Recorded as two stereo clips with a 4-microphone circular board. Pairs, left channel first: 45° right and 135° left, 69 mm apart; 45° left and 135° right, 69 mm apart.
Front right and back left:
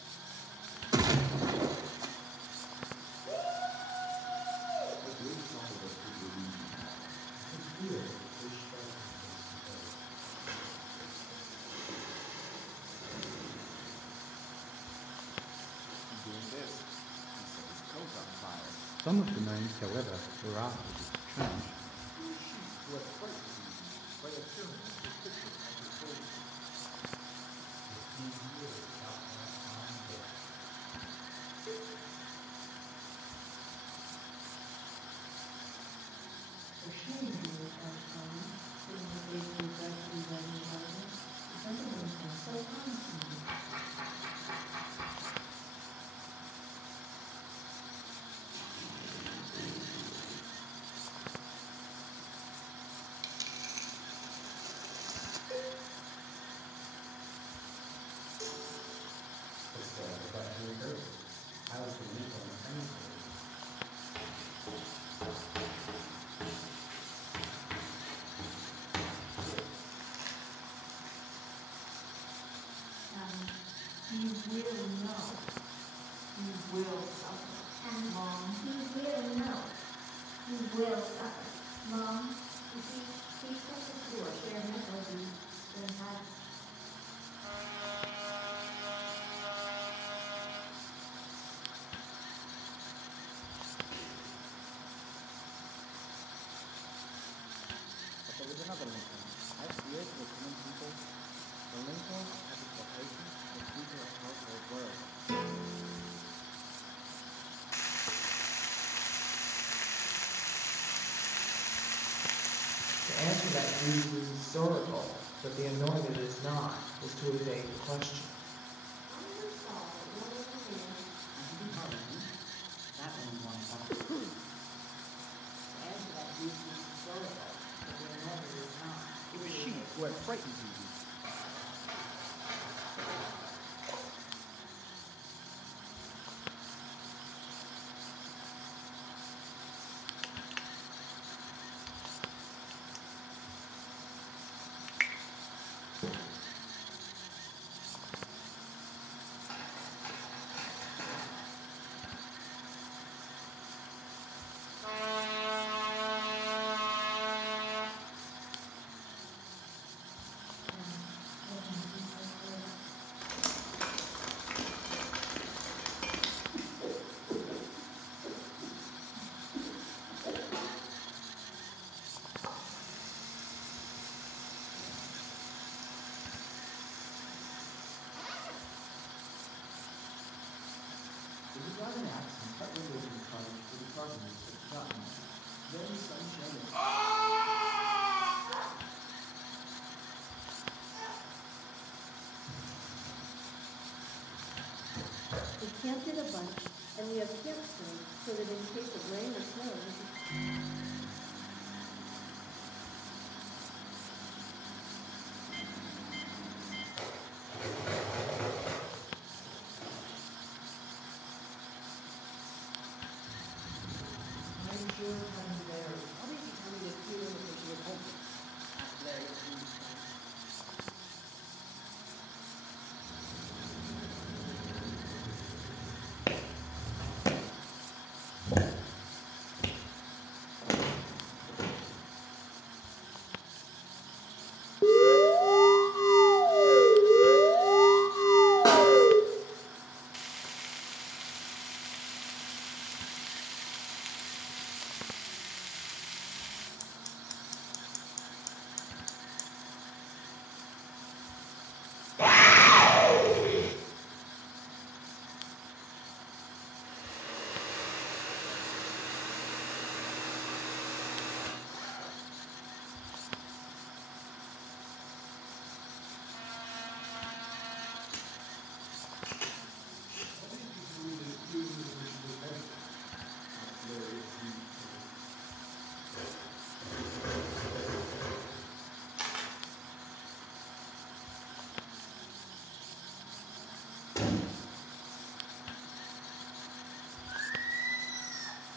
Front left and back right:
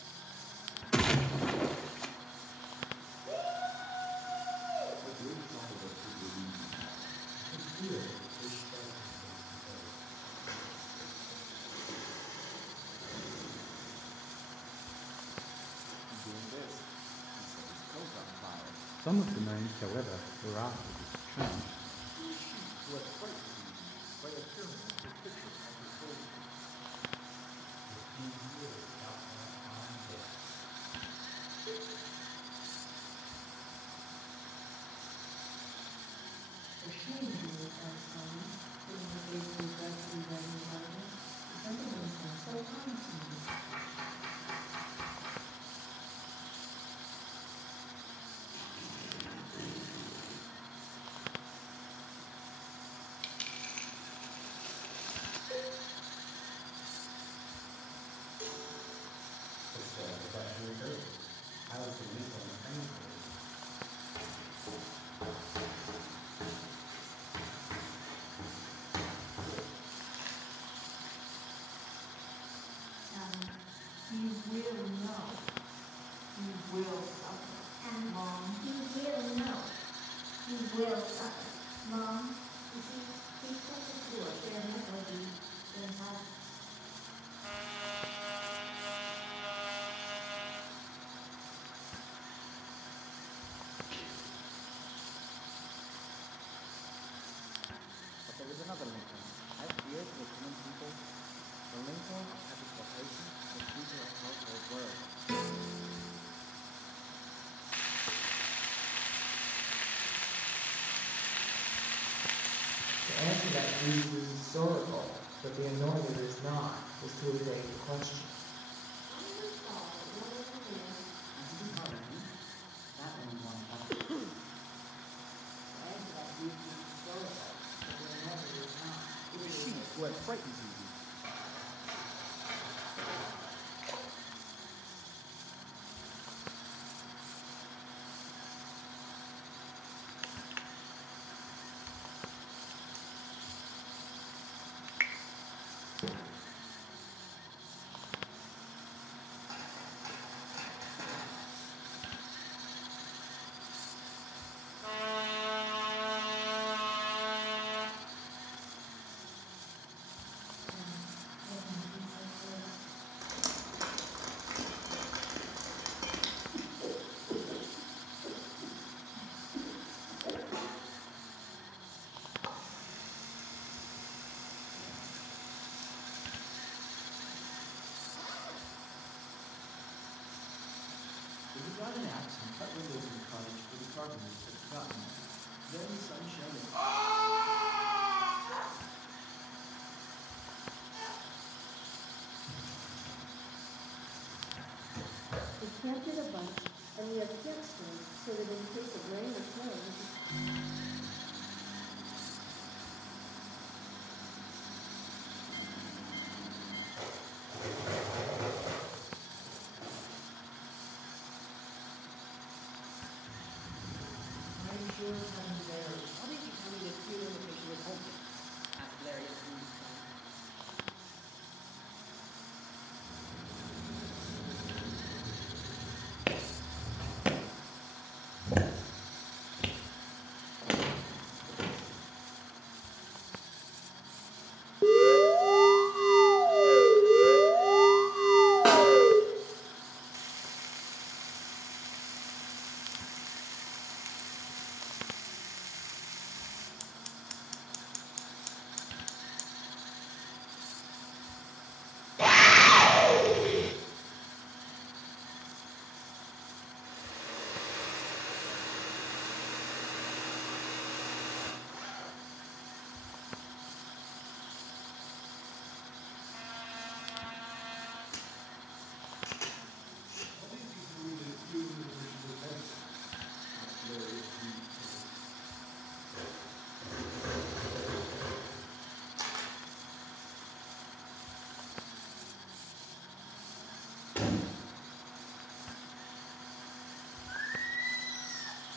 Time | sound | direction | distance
0.9 | a splash | 125° left | 0.8 m
3.2 | a shout | 80° right | 4.5 m
5.0 | a man speaking | 100° right | 1.6 m
7.4 | a man speaking | 40° right | 4.5 m
10.1 | breathing | 80° left | 2.5 m
16.1 | a man speaking | 125° right | 1.1 m
19.0 | a man speaking | 80° left | 0.6 m
20.7 | footsteps | 90° right | 4 m
22.2 | a man speaking | 10° right | 1.5 m
27.9 | a man speaking | 160° left | 5.5 m
31.7 | a cowbell | 140° right | 1.9 m
36.8 | a woman speaking | 145° left | 4.5 m
43.4 | ticking | 130° left | 4.5 m
48.5 | tearing paper | 100° left | 3 m
53.2 | a dropped coin | 115° left | 0.6 m
55.5 | a cowbell | 155° left | 1.5 m
58.4 | a chime | 165° left | 1.0 m
59.7 | a man speaking | 105° left | 4 m
64.2 | writing | 145° right | 2.5 m
69.8 | crumpling | 170° left | 2.0 m
73.1 | a woman speaking | 155° left | 5.5 m
77.8 | a woman speaking | 155° left | 5.5 m
82.7 | a woman speaking | 95° right | 2.5 m
87.4 | a trumpet | 140° left | 1.1 m
93.9 | whispering | 45° right | 1.4 m
98.3 | a man speaking | 145° left | 0.7 m
105.3 | a piano | 135° left | 3 m
107.7 | frying | 15° right | 0.7 m
113.1 | a woman speaking | 140° right | 2.5 m
119.1 | a woman speaking | 170° left | 3 m
121.4 | a man speaking | 45° left | 1.8 m
123.9 | a cough | 35° right | 0.7 m
125.7 | a woman speaking | 140° right | 2.5 m
129.3 | a man speaking | 165° right | 0.8 m
131.2 | footsteps | 160° left | 5.5 m
133.8 | a splash | 135° left | 1.7 m
140.2 | crushing | 140° right | 0.5 m
146.0 | a snare drum | 155° left | 3 m
149.5 | footsteps | 115° right | 1.8 m
154.8 | a trumpet | 165° left | 5 m
160.7 | a woman speaking | 125° left | 4 m
163.2 | dripping | 115° right | 1.3 m
166.5 | a whoosh | 175° right | 2 m
170.5 | a snare drum | 100° right | 4 m
172.4 | a running tap | 175° left | 1.5 m
178.1 | a zipper | 50° left | 1.4 m
181.5 | a man speaking | 45° right | 1.9 m
186.7 | a scream | 110° right | 1.7 m
188.4 | a shout | 130° left | 4 m
192.5 | a drawer | 140° left | 3 m
195.6 | a woman speaking | 110° right | 1.5 m
200.2 | a microwave | 50° left | 1.1 m
207.0 | cutlery clinking | 115° right | 3 m
213.3 | a bird | 115° left | 2 m
214.6 | a woman speaking | 70° right | 4 m
216.2 | a man speaking | 160° left | 1.5 m
223.0 | a sliding door | 165° left | 3.5 m
226.3 | a clap | 65° right | 0.9 m
230.6 | a rattle | 60° right | 1.4 m
234.8 | an alarm | 50° right | 0.7 m
238.7 | a snare drum | 50° right | 4 m
240.1 | frying | 140° right | 0.8 m
246.8 | scissors | 35° right | 0.6 m
252.2 | a scream | 30° right | 0.7 m
256.8 | a hair dryer | straight behind | 4 m
261.6 | a zipper | 70° right | 3 m
266.3 | a trumpet | 60° right | 2.5 m
268.1 | a camera shutter | 5° left | 1.8 m
270.4 | a man speaking | 155° left | 4 m
276.1 | cutlery clinking | 85° right | 5 m
279.2 | a camera shutter | 155° right | 2.5 m
284.1 | a door slam | 15° right | 2.0 m
287.3 | singing | 105° left | 3 m